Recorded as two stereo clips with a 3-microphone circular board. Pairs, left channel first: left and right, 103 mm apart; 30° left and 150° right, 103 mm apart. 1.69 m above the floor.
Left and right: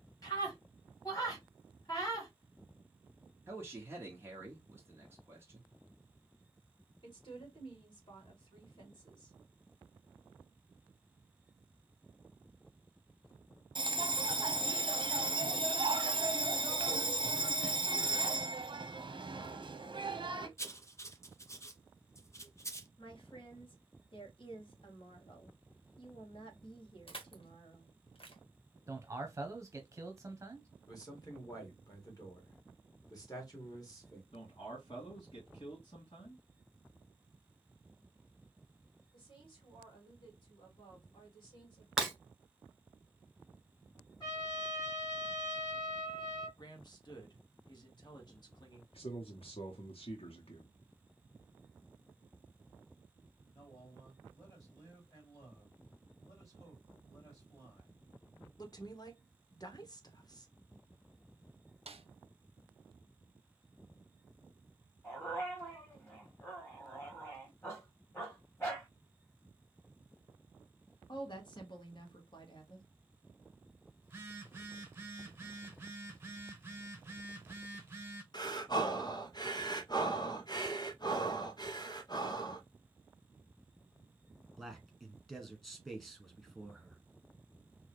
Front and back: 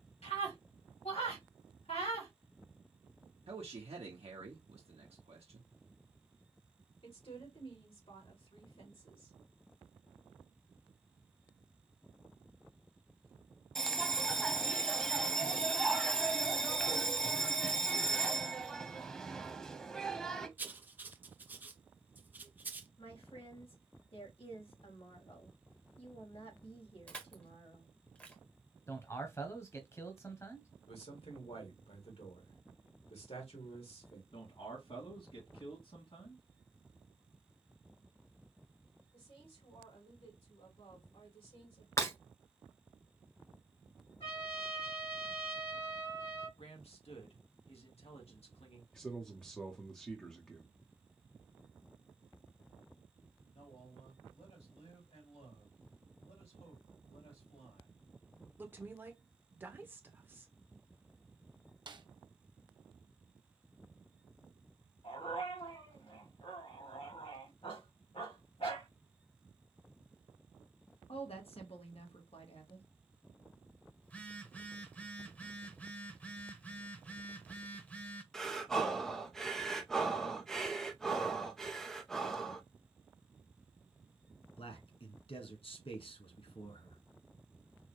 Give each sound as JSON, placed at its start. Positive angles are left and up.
{"t": 0.2, "sound": "a scream", "azimuth_deg": 35, "distance_m": 2.0}
{"t": 3.5, "sound": "a man speaking", "azimuth_deg": -160, "distance_m": 1.2}
{"t": 7.0, "sound": "a woman speaking", "azimuth_deg": 50, "distance_m": 2.5}
{"t": 13.8, "sound": "a bell", "azimuth_deg": -55, "distance_m": 0.7}
{"t": 20.6, "sound": "writing", "azimuth_deg": 145, "distance_m": 0.5}
{"t": 23.0, "sound": "a woman speaking", "azimuth_deg": 55, "distance_m": 1.2}
{"t": 27.1, "sound": "crushing", "azimuth_deg": 105, "distance_m": 1.1}
{"t": 28.9, "sound": "a man speaking", "azimuth_deg": -35, "distance_m": 0.8}
{"t": 30.9, "sound": "a man speaking", "azimuth_deg": 40, "distance_m": 2.0}
{"t": 34.3, "sound": "a man speaking", "azimuth_deg": 60, "distance_m": 2.5}
{"t": 39.1, "sound": "a woman speaking", "azimuth_deg": 50, "distance_m": 2.5}
{"t": 42.0, "sound": "breaking glass", "azimuth_deg": -5, "distance_m": 1.7}
{"t": 44.2, "sound": "a trumpet", "azimuth_deg": 40, "distance_m": 2.5}
{"t": 46.6, "sound": "a man speaking", "azimuth_deg": 45, "distance_m": 1.3}
{"t": 48.9, "sound": "a man speaking", "azimuth_deg": 110, "distance_m": 0.8}
{"t": 53.5, "sound": "a man speaking", "azimuth_deg": 30, "distance_m": 2.5}
{"t": 58.6, "sound": "a woman speaking", "azimuth_deg": 140, "distance_m": 0.9}
{"t": 61.9, "sound": "a snare drum", "azimuth_deg": -105, "distance_m": 0.6}
{"t": 65.0, "sound": "a dog barking", "azimuth_deg": 25, "distance_m": 2.5}
{"t": 71.1, "sound": "a woman speaking", "azimuth_deg": 50, "distance_m": 1.1}
{"t": 74.0, "sound": "a phone buzzing", "azimuth_deg": -35, "distance_m": 0.9}
{"t": 78.3, "sound": "breathing", "azimuth_deg": 110, "distance_m": 0.6}
{"t": 84.6, "sound": "a man speaking", "azimuth_deg": 5, "distance_m": 1.3}